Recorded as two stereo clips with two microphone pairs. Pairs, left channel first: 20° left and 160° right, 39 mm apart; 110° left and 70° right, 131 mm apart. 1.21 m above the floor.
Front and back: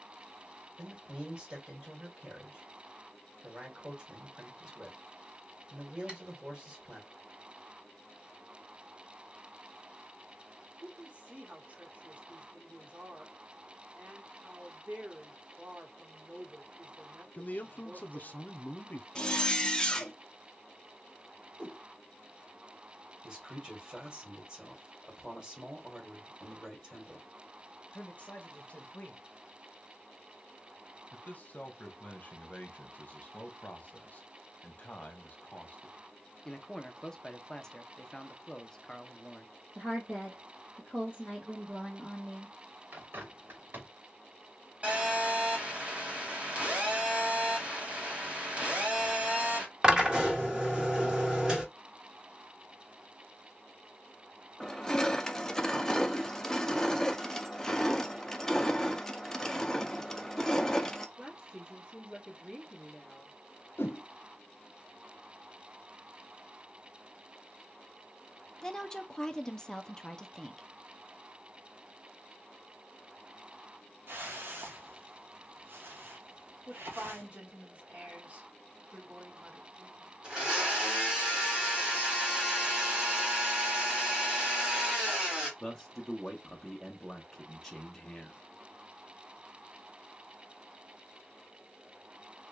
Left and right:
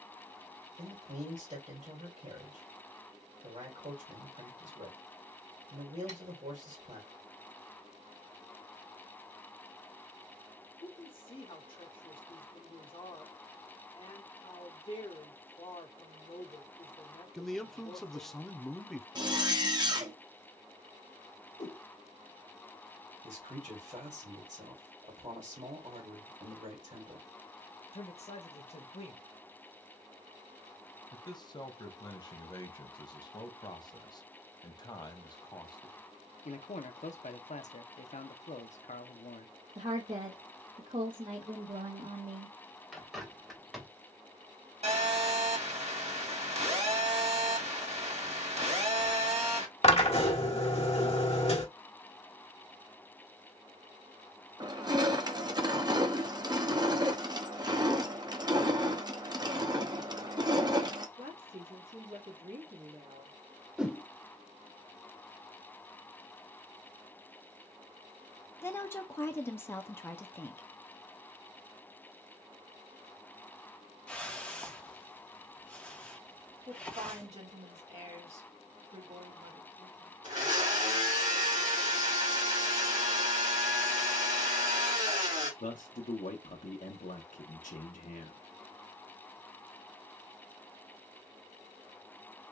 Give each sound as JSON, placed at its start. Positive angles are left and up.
{"t": 0.8, "sound": "a man speaking", "azimuth_deg": -100, "distance_m": 1.9}
{"t": 6.1, "sound": "tapping", "azimuth_deg": -100, "distance_m": 1.7}
{"t": 10.8, "sound": "a woman speaking", "azimuth_deg": 150, "distance_m": 1.4}
{"t": 17.3, "sound": "a man speaking", "azimuth_deg": 30, "distance_m": 0.6}
{"t": 19.1, "sound": "a zipper", "azimuth_deg": -35, "distance_m": 0.7}
{"t": 21.6, "sound": "a whoosh", "azimuth_deg": 85, "distance_m": 0.9}
{"t": 23.2, "sound": "a man speaking", "azimuth_deg": -95, "distance_m": 1.9}
{"t": 27.9, "sound": "a man speaking", "azimuth_deg": 75, "distance_m": 1.0}
{"t": 31.1, "sound": "a man speaking", "azimuth_deg": 60, "distance_m": 1.0}
{"t": 36.5, "sound": "a man speaking", "azimuth_deg": 95, "distance_m": 0.7}
{"t": 39.8, "sound": "a woman speaking", "azimuth_deg": -105, "distance_m": 1.5}
{"t": 42.9, "sound": "a bird", "azimuth_deg": -165, "distance_m": 1.2}
{"t": 44.8, "sound": "a phone buzzing", "azimuth_deg": -105, "distance_m": 1.7}
{"t": 49.8, "sound": "a drill", "azimuth_deg": 135, "distance_m": 1.3}
{"t": 54.6, "sound": "crushing", "azimuth_deg": -45, "distance_m": 0.5}
{"t": 61.2, "sound": "a woman speaking", "azimuth_deg": -90, "distance_m": 1.5}
{"t": 63.8, "sound": "a whoosh", "azimuth_deg": 20, "distance_m": 0.6}
{"t": 68.6, "sound": "a woman speaking", "azimuth_deg": 80, "distance_m": 0.5}
{"t": 74.1, "sound": "a whoosh", "azimuth_deg": -175, "distance_m": 0.9}
{"t": 76.7, "sound": "a woman speaking", "azimuth_deg": -105, "distance_m": 1.8}
{"t": 80.2, "sound": "a blender", "azimuth_deg": -90, "distance_m": 1.9}
{"t": 85.6, "sound": "a man speaking", "azimuth_deg": 105, "distance_m": 0.8}